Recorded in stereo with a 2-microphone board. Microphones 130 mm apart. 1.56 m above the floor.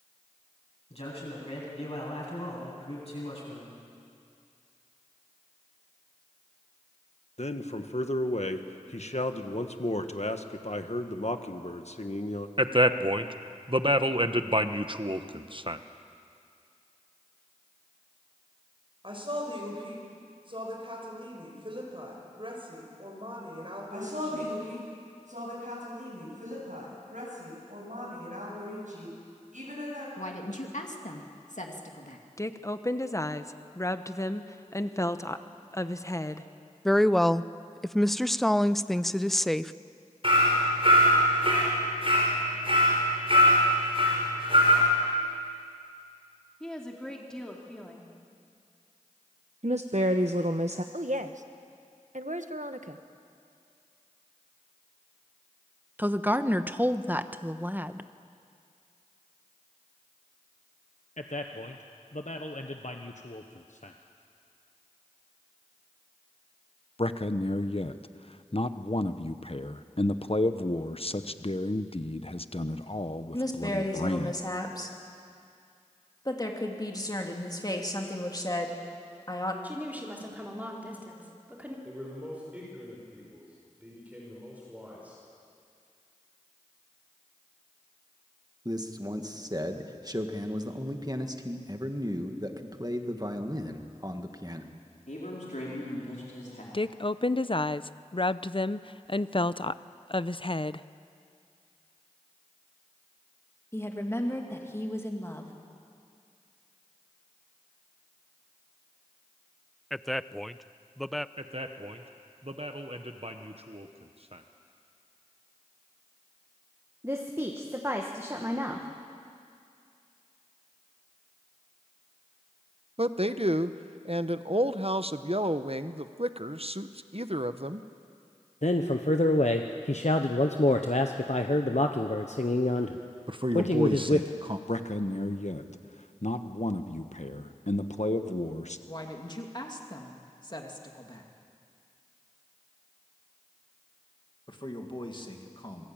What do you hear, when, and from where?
0.9 s a man speaking: 55° left (ahead or behind), 9.5 m
7.4 s a man speaking: 60° left (ahead or behind), 1.4 m
12.6 s a man speaking: 40° right (ahead or behind), 1.0 m
19.0 s a woman speaking: 45° right (ahead or behind), 5.5 m
23.9 s a woman speaking: 80° right, 9 m
30.2 s a woman speaking: 70° left (ahead or behind), 2.5 m
32.4 s a woman speaking: 25° left (ahead or behind), 1.0 m
36.9 s a woman speaking: centre (ahead or behind), 0.5 m
40.2 s hammering: 45° right (ahead or behind), 5.5 m
46.6 s a woman speaking: 5° left (ahead or behind), 3 m
49.6 s a woman speaking: 60° right (ahead or behind), 0.8 m
50.9 s a woman speaking: 70° right (ahead or behind), 1.3 m
56.0 s a woman speaking: 15° right (ahead or behind), 0.9 m
61.2 s a man speaking: 70° left (ahead or behind), 1.2 m
67.0 s a man speaking: 50° left (ahead or behind), 1.0 m
73.3 s a woman speaking: 30° left (ahead or behind), 2.5 m
79.6 s a woman speaking: 10° right (ahead or behind), 4 m
81.8 s a man speaking: 10° right (ahead or behind), 5.5 m
88.7 s a man speaking: 30° right (ahead or behind), 1.8 m
95.1 s a man speaking: 70° left (ahead or behind), 4.5 m
96.7 s a woman speaking: 40° left (ahead or behind), 0.6 m
103.7 s a woman speaking: 20° left (ahead or behind), 2.5 m
109.9 s a man speaking: centre (ahead or behind), 0.6 m
111.4 s a man speaking: 50° right (ahead or behind), 1.0 m
117.0 s a woman speaking: 20° right (ahead or behind), 1.5 m
123.0 s a man speaking: 50° right (ahead or behind), 0.9 m
128.6 s a man speaking: 60° left (ahead or behind), 1.0 m
133.3 s a man speaking: 40° right (ahead or behind), 0.9 m
134.7 s a man speaking: 65° left (ahead or behind), 1.3 m
138.9 s a woman speaking: 35° left (ahead or behind), 2.5 m
144.5 s a man speaking: 40° left (ahead or behind), 2.5 m